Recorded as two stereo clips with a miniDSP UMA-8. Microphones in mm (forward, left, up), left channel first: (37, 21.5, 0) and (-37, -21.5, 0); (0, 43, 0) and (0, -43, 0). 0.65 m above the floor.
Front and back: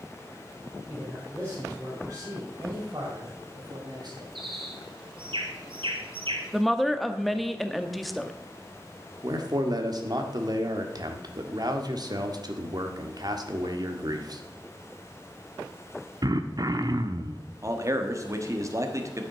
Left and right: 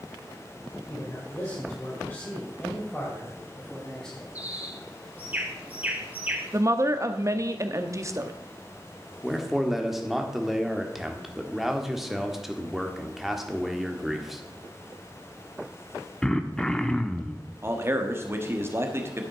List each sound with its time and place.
0.9 s a man speaking: 135° left, 2.5 m; by 4.2 s 170° left, 3 m
4.3 s a bird: 160° right, 1.7 m
6.5 s a woman speaking: 60° right, 0.8 m
9.2 s a man speaking: 175° right, 1.4 m
16.2 s throat clearing: 170° left, 0.6 m
17.6 s a man speaking: 130° right, 1.2 m